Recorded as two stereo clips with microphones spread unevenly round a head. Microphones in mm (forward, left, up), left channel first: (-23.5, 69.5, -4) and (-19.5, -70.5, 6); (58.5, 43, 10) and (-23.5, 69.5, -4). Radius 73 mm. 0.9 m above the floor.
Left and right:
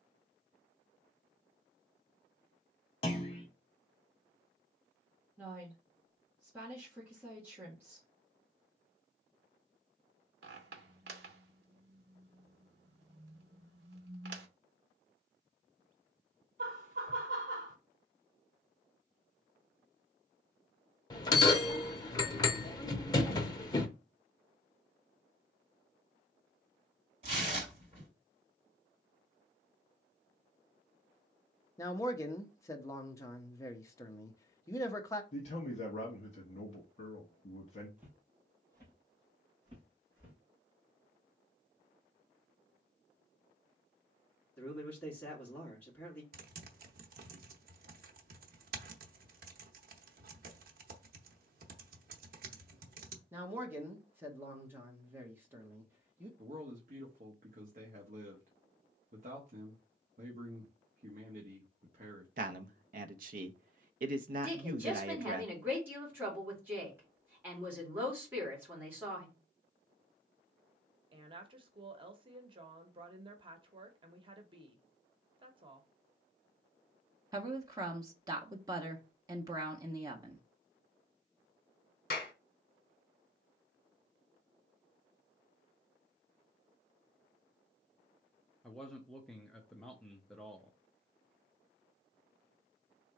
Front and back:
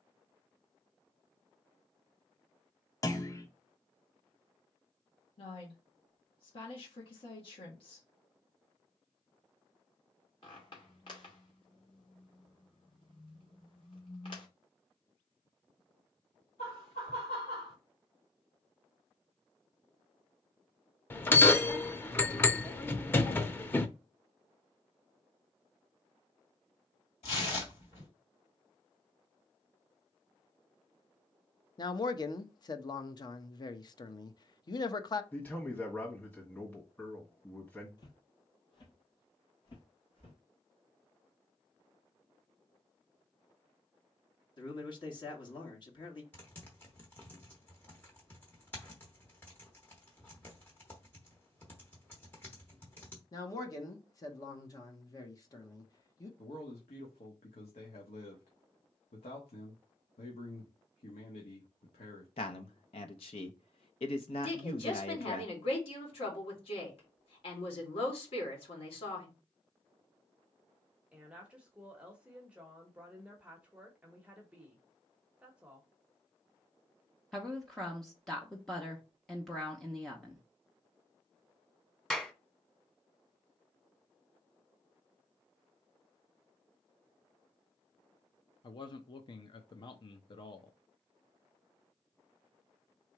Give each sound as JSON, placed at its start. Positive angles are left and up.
{"t": 3.0, "sound": "a clunk", "azimuth_deg": 35, "distance_m": 1.0}
{"t": 5.4, "sound": "a woman speaking", "azimuth_deg": -10, "distance_m": 1.7}
{"t": 10.4, "sound": "a squeak", "azimuth_deg": -75, "distance_m": 1.3}
{"t": 16.6, "sound": "laughter", "azimuth_deg": -45, "distance_m": 2.5}
{"t": 21.1, "sound": "a bell", "azimuth_deg": 30, "distance_m": 0.7}
{"t": 27.2, "sound": "tearing paper", "azimuth_deg": -30, "distance_m": 3.0}
{"t": 31.8, "sound": "a man speaking", "azimuth_deg": 25, "distance_m": 0.7}
{"t": 35.3, "sound": "a man speaking", "azimuth_deg": 55, "distance_m": 1.6}
{"t": 38.0, "sound": "footsteps", "azimuth_deg": -15, "distance_m": 1.5}
{"t": 44.6, "sound": "a man speaking", "azimuth_deg": 10, "distance_m": 1.8}
{"t": 46.3, "sound": "typing on a keyboard", "azimuth_deg": -90, "distance_m": 0.9}
{"t": 53.3, "sound": "a man speaking", "azimuth_deg": -20, "distance_m": 1.0}
{"t": 56.4, "sound": "a man speaking", "azimuth_deg": -45, "distance_m": 1.1}
{"t": 62.4, "sound": "a man speaking", "azimuth_deg": -55, "distance_m": 0.6}
{"t": 64.4, "sound": "a woman speaking", "azimuth_deg": -10, "distance_m": 2.5}
{"t": 71.1, "sound": "a woman speaking", "azimuth_deg": -130, "distance_m": 1.0}
{"t": 77.3, "sound": "a woman speaking", "azimuth_deg": -120, "distance_m": 0.8}
{"t": 82.1, "sound": "a clap", "azimuth_deg": 65, "distance_m": 1.2}
{"t": 88.6, "sound": "a man speaking", "azimuth_deg": 10, "distance_m": 0.7}